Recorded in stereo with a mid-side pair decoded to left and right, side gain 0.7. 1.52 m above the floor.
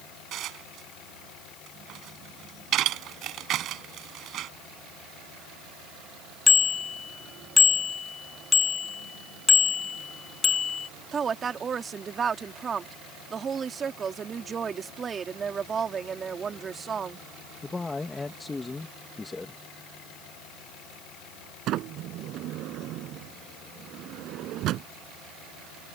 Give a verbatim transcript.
Though at that orison devout and prompt, the holy circles a new joy displayed in their revolving and their wondrous song. Goodbye, Aunt Susan, he said.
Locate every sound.
0.3 s dishes clattering: 50° right
6.5 s a bicycle bell: 30° left
11.1 s a woman speaking: 30° right
17.6 s a man speaking: 15° left
21.7 s a sliding door: 55° right